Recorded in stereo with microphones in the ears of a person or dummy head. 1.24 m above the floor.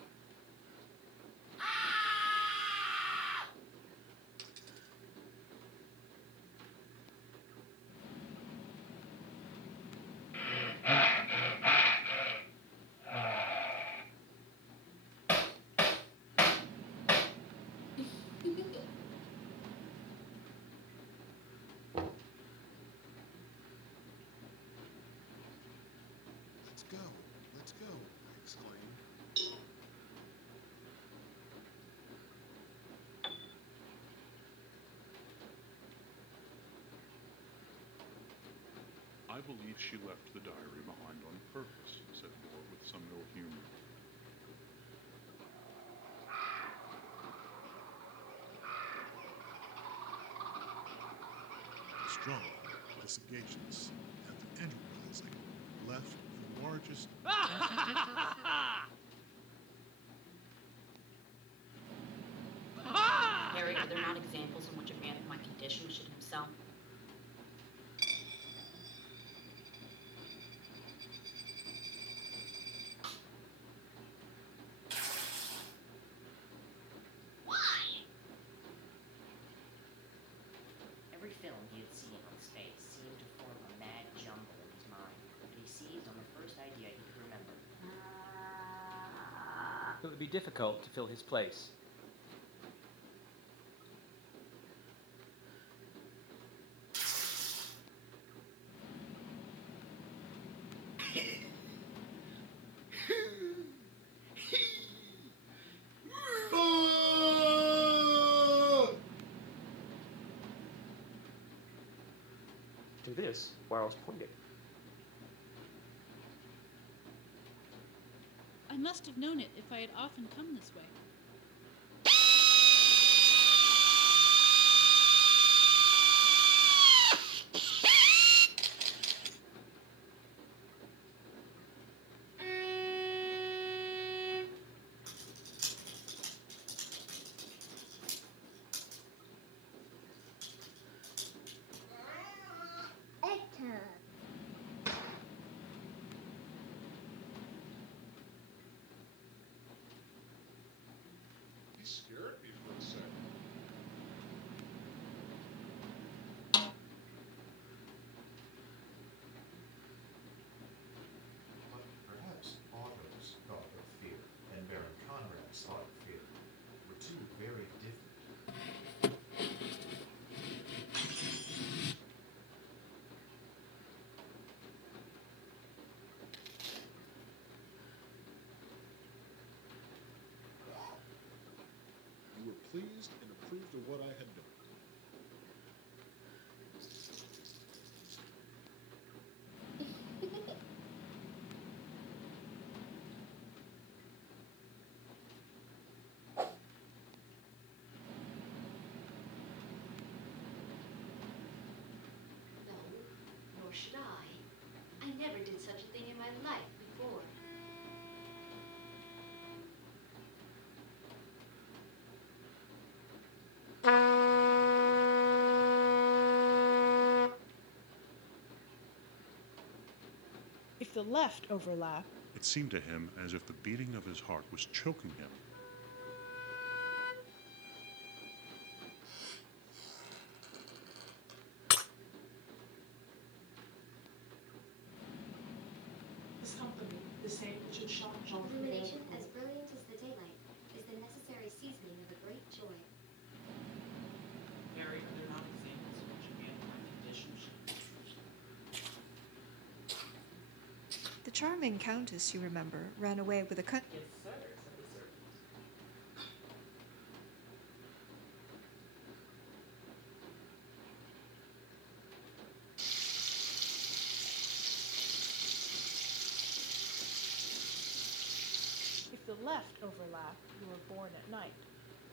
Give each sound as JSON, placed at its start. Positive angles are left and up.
{"t": 1.6, "sound": "a scream", "side_deg": 5, "distance_m": 4.0}
{"t": 4.4, "sound": "a dropped coin", "side_deg": -55, "distance_m": 3.0}
{"t": 10.3, "sound": "breathing", "side_deg": 10, "distance_m": 2.0}
{"t": 15.3, "sound": "hammering", "side_deg": 15, "distance_m": 3.0}
{"t": 18.0, "sound": "a giggle", "side_deg": 50, "distance_m": 3.5}
{"t": 21.9, "sound": "knocking", "side_deg": -35, "distance_m": 2.0}
{"t": 26.6, "sound": "a man speaking", "side_deg": 70, "distance_m": 1.5}
{"t": 29.4, "sound": "a cowbell", "side_deg": -70, "distance_m": 8.0}
{"t": 33.2, "sound": "a piano", "side_deg": 0, "distance_m": 0.7}
{"t": 39.3, "sound": "a man speaking", "side_deg": -15, "distance_m": 1.1}
{"t": 45.4, "sound": "a bird", "side_deg": -65, "distance_m": 2.5}
{"t": 52.0, "sound": "a man speaking", "side_deg": -65, "distance_m": 0.7}
{"t": 57.2, "sound": "laughter", "side_deg": -10, "distance_m": 0.5}
{"t": 63.5, "sound": "a woman speaking", "side_deg": 0, "distance_m": 4.5}
{"t": 68.0, "sound": "a dropped coin", "side_deg": -20, "distance_m": 2.0}
{"t": 73.0, "sound": "a snare drum", "side_deg": -25, "distance_m": 0.7}
{"t": 74.9, "sound": "tearing paper", "side_deg": -20, "distance_m": 1.2}
{"t": 77.5, "sound": "a shout", "side_deg": -50, "distance_m": 8.5}
{"t": 81.1, "sound": "a man speaking", "side_deg": 0, "distance_m": 3.5}
{"t": 87.8, "sound": "frying", "side_deg": -70, "distance_m": 9.0}
{"t": 90.0, "sound": "a man speaking", "side_deg": 30, "distance_m": 0.9}
{"t": 96.9, "sound": "tearing paper", "side_deg": -75, "distance_m": 3.0}
{"t": 101.0, "sound": "a gasp", "side_deg": -15, "distance_m": 1.4}
{"t": 106.5, "sound": "a scream", "side_deg": -40, "distance_m": 2.5}
{"t": 113.0, "sound": "a man speaking", "side_deg": 20, "distance_m": 1.1}
{"t": 118.7, "sound": "a woman speaking", "side_deg": 30, "distance_m": 0.6}
{"t": 122.0, "sound": "a drill", "side_deg": -25, "distance_m": 0.6}
{"t": 128.6, "sound": "a camera shutter", "side_deg": -45, "distance_m": 2.5}
{"t": 132.4, "sound": "a violin", "side_deg": -15, "distance_m": 1.5}
{"t": 135.1, "sound": "typing on a keyboard", "side_deg": -50, "distance_m": 7.5}
{"t": 141.9, "sound": "crying", "side_deg": -80, "distance_m": 7.5}
{"t": 143.2, "sound": "a child speaking", "side_deg": -50, "distance_m": 0.5}
{"t": 144.8, "sound": "a gunshot", "side_deg": -15, "distance_m": 5.0}
{"t": 151.8, "sound": "a man speaking", "side_deg": -60, "distance_m": 4.0}
{"t": 156.5, "sound": "a snare drum", "side_deg": 25, "distance_m": 0.6}
{"t": 161.7, "sound": "a man speaking", "side_deg": -30, "distance_m": 8.0}
{"t": 168.5, "sound": "cutlery clinking", "side_deg": 60, "distance_m": 0.8}
{"t": 170.9, "sound": "cutlery clinking", "side_deg": -60, "distance_m": 7.5}
{"t": 176.3, "sound": "a crack", "side_deg": -60, "distance_m": 5.5}
{"t": 180.5, "sound": "a zipper", "side_deg": -85, "distance_m": 5.0}
{"t": 182.3, "sound": "a man speaking", "side_deg": -50, "distance_m": 1.0}
{"t": 186.8, "sound": "crumpling", "side_deg": -85, "distance_m": 8.0}
{"t": 189.8, "sound": "a giggle", "side_deg": -15, "distance_m": 1.7}
{"t": 196.4, "sound": "a whoosh", "side_deg": -15, "distance_m": 0.8}
{"t": 202.6, "sound": "a woman speaking", "side_deg": -80, "distance_m": 6.5}
{"t": 207.3, "sound": "a violin", "side_deg": 15, "distance_m": 1.7}
{"t": 213.8, "sound": "a trumpet", "side_deg": 60, "distance_m": 1.5}
{"t": 220.8, "sound": "a woman speaking", "side_deg": 40, "distance_m": 0.6}
{"t": 222.3, "sound": "a man speaking", "side_deg": -65, "distance_m": 0.6}
{"t": 225.5, "sound": "a flute", "side_deg": 60, "distance_m": 1.2}
{"t": 227.2, "sound": "a violin", "side_deg": 50, "distance_m": 3.0}
{"t": 229.0, "sound": "a squeak", "side_deg": -80, "distance_m": 7.5}
{"t": 231.7, "sound": "breaking glass", "side_deg": 65, "distance_m": 1.9}
{"t": 236.4, "sound": "a woman speaking", "side_deg": -85, "distance_m": 8.0}
{"t": 238.4, "sound": "a woman speaking", "side_deg": -60, "distance_m": 9.0}
{"t": 244.7, "sound": "a woman speaking", "side_deg": -55, "distance_m": 8.0}
{"t": 247.7, "sound": "footsteps", "side_deg": -15, "distance_m": 1.3}
{"t": 251.2, "sound": "a woman speaking", "side_deg": -45, "distance_m": 0.7}
{"t": 253.9, "sound": "a woman speaking", "side_deg": 0, "distance_m": 4.5}
{"t": 256.1, "sound": "a cough", "side_deg": -55, "distance_m": 6.5}
{"t": 262.8, "sound": "frying", "side_deg": -55, "distance_m": 6.5}
{"t": 269.1, "sound": "a woman speaking", "side_deg": -20, "distance_m": 1.4}